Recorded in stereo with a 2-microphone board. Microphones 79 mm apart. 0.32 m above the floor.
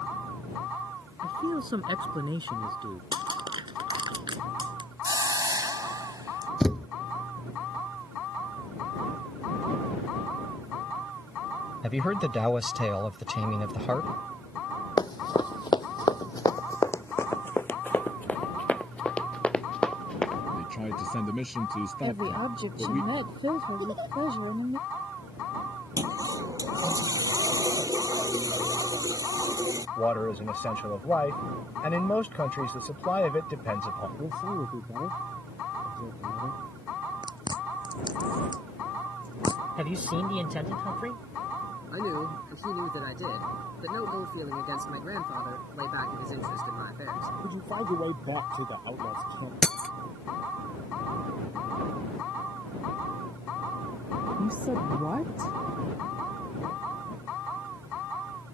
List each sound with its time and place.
1.2 s a man speaking: 70° right (ahead or behind)
3.1 s crushing: 75° right (ahead or behind)
5.0 s a hiss: 55° right (ahead or behind)
6.6 s a thud: 5° left (ahead or behind)
11.8 s a man speaking: 5° right (ahead or behind)
15.0 s running footsteps: 55° left (ahead or behind); by 20.4 s 10° left (ahead or behind)
20.6 s a man speaking: 5° right (ahead or behind)
22.0 s a woman speaking: 80° right
23.8 s a giggle: 65° right (ahead or behind)
26.0 s a toilet flushing: 45° right (ahead or behind)
30.0 s a man speaking: 25° left (ahead or behind)
34.2 s a man speaking: 60° right (ahead or behind)
37.2 s chewing: 65° right (ahead or behind)
39.8 s a man speaking: 15° right (ahead or behind)
41.9 s a man speaking: 40° right (ahead or behind)
47.4 s a man speaking: 60° right (ahead or behind)
49.6 s breaking glass: 5° left (ahead or behind)
54.4 s a woman speaking: 15° right (ahead or behind)